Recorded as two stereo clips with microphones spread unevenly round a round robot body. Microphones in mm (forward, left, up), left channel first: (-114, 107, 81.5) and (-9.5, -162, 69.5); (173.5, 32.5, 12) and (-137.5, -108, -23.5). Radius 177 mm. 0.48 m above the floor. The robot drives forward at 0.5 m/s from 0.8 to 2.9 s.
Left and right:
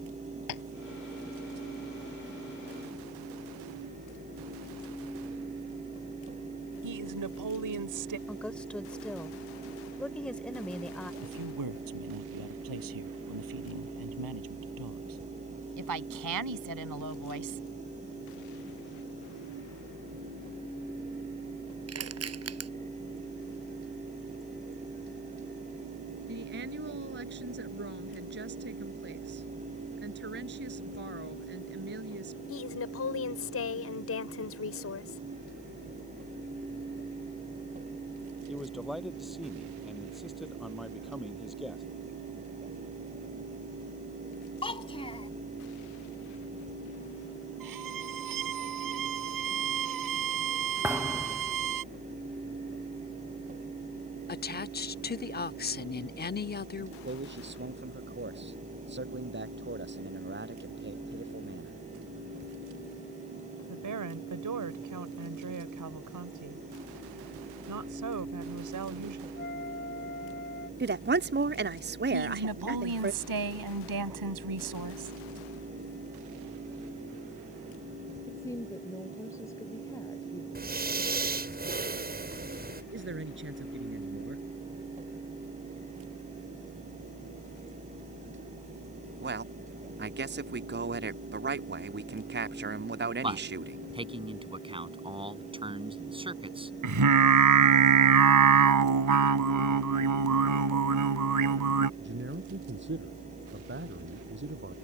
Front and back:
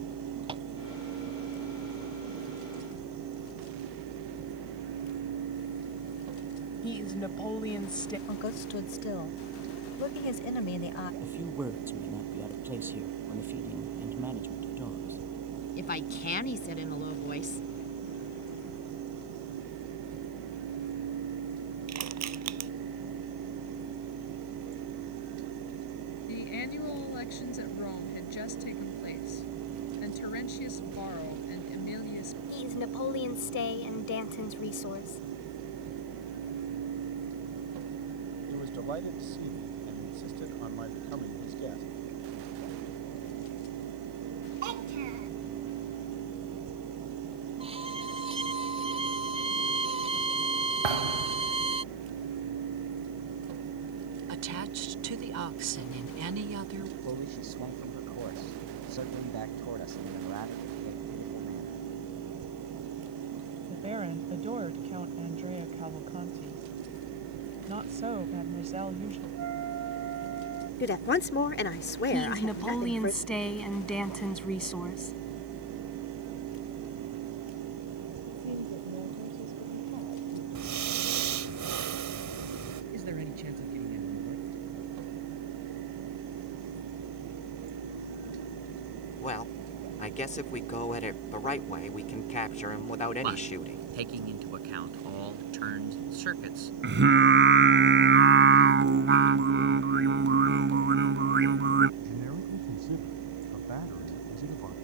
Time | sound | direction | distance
0.5 | tapping | 125° left | ?
6.8 | a woman speaking | 55° right | ?
8.3 | a woman speaking | 25° left | ?
11.2 | a man speaking | 70° right | ?
15.8 | a woman speaking | 40° right | ?
21.9 | crushing | 110° right | ?
26.3 | a woman speaking | 10° right | ?
32.5 | a woman speaking | 65° left | ?
38.5 | a man speaking | 160° right | ?
44.6 | a child speaking | 175° right | ?
47.6 | a violin | 80° right | ?
50.8 | a thud | 150° right | ?
54.3 | a woman speaking | 170° left | ?
57.0 | a man speaking | 125° right | ?
63.7 | a woman speaking | 85° right | ?
69.3 | a flute | 165° left | ?
70.8 | a woman speaking | 35° right | ?
72.1 | a woman speaking | 65° right | ?
78.2 | a woman speaking | 170° right | ?
80.5 | breathing | 125° right | ?
82.9 | a man speaking | 120° right | ?
89.2 | a man speaking | 45° right | ?
93.2 | a man speaking | 140° right | ?
96.8 | singing | 95° right | ?
102.0 | a man speaking | 120° right | ?